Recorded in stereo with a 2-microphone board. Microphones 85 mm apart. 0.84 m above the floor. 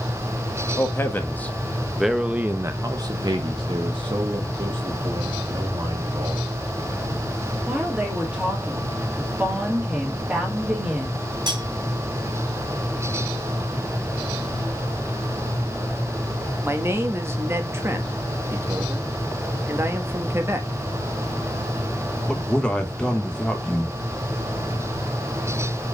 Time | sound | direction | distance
0.8 | a man speaking | 30° left (ahead or behind) | 1.1 m
7.7 | a woman speaking | 15° right (ahead or behind) | 1.8 m
11.5 | cutlery clinking | 60° right (ahead or behind) | 3 m
16.6 | a man speaking | 25° right (ahead or behind) | 1.1 m
22.3 | a man speaking | 10° left (ahead or behind) | 1.0 m